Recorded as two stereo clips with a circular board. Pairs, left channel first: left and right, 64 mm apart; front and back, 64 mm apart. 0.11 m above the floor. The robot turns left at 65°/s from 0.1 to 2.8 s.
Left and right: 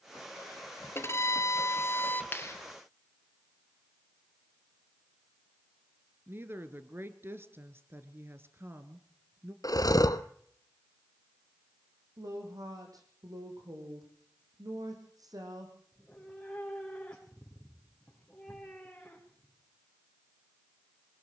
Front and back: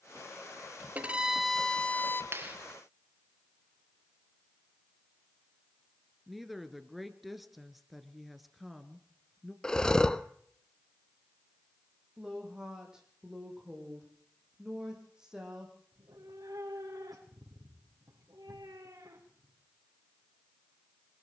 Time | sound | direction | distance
0.9 | a violin | 125° left | 0.9 m
2.3 | a clap | 140° left | 2.5 m
6.3 | a woman speaking | 90° right | 1.4 m
9.6 | breathing | 80° left | 0.8 m
12.2 | a woman speaking | 100° right | 4.5 m
15.9 | a cat meowing | 165° left | 5 m